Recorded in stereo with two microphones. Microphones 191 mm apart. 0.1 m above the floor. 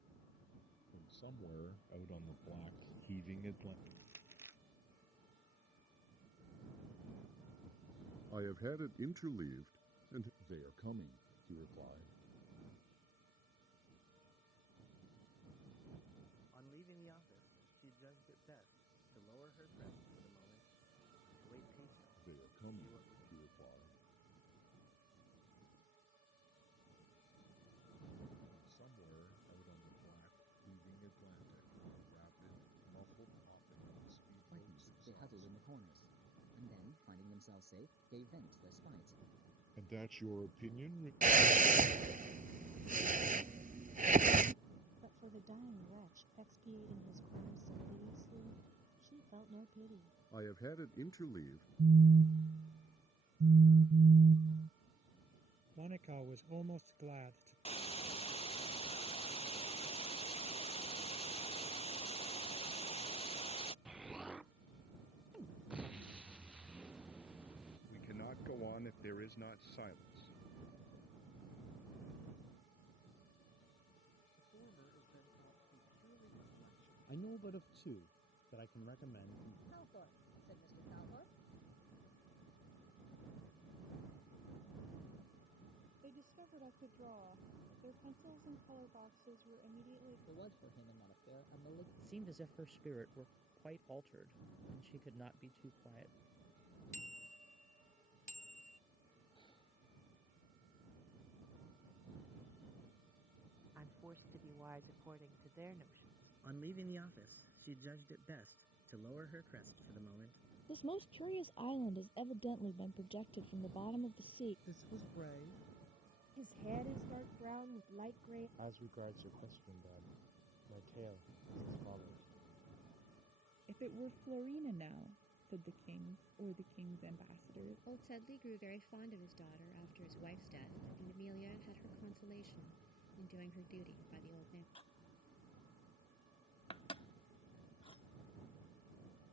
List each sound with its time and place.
0.9 s a man speaking: 70° left (ahead or behind); by 3.8 s 15° right (ahead or behind)
3.9 s crushing: 15° right (ahead or behind)
8.3 s a man speaking: 20° right (ahead or behind)
10.4 s a man speaking: 65° right (ahead or behind)
16.5 s a man speaking: 15° left (ahead or behind)
22.2 s a man speaking: 65° left (ahead or behind)
28.5 s a man speaking: 70° left (ahead or behind)
34.5 s a man speaking: 55° right (ahead or behind)
39.8 s a man speaking: 5° left (ahead or behind)
41.2 s a whoosh: 45° right (ahead or behind)
45.0 s a woman speaking: 40° right (ahead or behind)
50.3 s a man speaking: 20° left (ahead or behind)
51.8 s a phone buzzing: 75° right (ahead or behind)
55.8 s a man speaking: 40° right (ahead or behind)
57.6 s a hiss: 30° left (ahead or behind)
63.9 s an explosion: 5° right (ahead or behind)
67.9 s a man speaking: 60° left (ahead or behind)
74.4 s a man speaking: 75° left (ahead or behind)
77.1 s a man speaking: 60° left (ahead or behind)
79.7 s a woman speaking: 60° left (ahead or behind)
86.0 s a woman speaking: 45° right (ahead or behind)
90.3 s a man speaking: 65° left (ahead or behind)
92.0 s a man speaking: centre (ahead or behind)
96.9 s a bicycle bell: 45° left (ahead or behind)
99.3 s whispering: 25° left (ahead or behind)
103.8 s a woman speaking: 10° right (ahead or behind)
106.4 s a man speaking: 10° right (ahead or behind)
110.7 s a woman speaking: 25° left (ahead or behind)
114.7 s a woman speaking: 70° left (ahead or behind)
116.4 s a woman speaking: 40° right (ahead or behind)
118.6 s a man speaking: 40° right (ahead or behind)
123.7 s a woman speaking: 35° right (ahead or behind)
127.9 s a woman speaking: 50° left (ahead or behind)
134.8 s cutlery clinking: 30° left (ahead or behind)